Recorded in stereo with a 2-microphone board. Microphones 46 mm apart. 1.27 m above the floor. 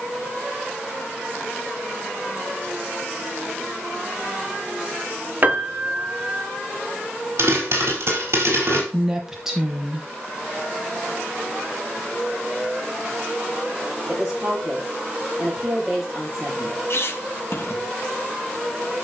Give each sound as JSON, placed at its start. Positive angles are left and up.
{"t": 5.4, "sound": "a piano", "side_deg": -40, "distance_m": 1.4}
{"t": 7.4, "sound": "a pop", "side_deg": -65, "distance_m": 3.5}
{"t": 8.9, "sound": "a woman speaking", "side_deg": -10, "distance_m": 1.0}
{"t": 14.1, "sound": "a woman speaking", "side_deg": -5, "distance_m": 6.0}
{"t": 16.9, "sound": "a squeak", "side_deg": 55, "distance_m": 1.0}